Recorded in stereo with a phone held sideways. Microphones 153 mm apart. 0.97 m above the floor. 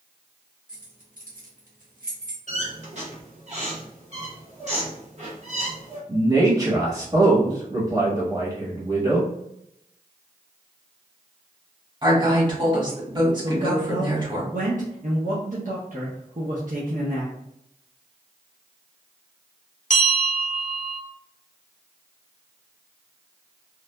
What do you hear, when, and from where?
0.7 s keys jangling: 65° right (ahead or behind), 1.0 m
2.5 s a squeak: 50° right (ahead or behind), 1.1 m
6.1 s a man speaking: 30° right (ahead or behind), 0.9 m
12.0 s a woman speaking: 30° right (ahead or behind), 1.4 m
13.4 s a man speaking: 60° right (ahead or behind), 0.7 m
19.9 s a bell: 50° left (ahead or behind), 0.9 m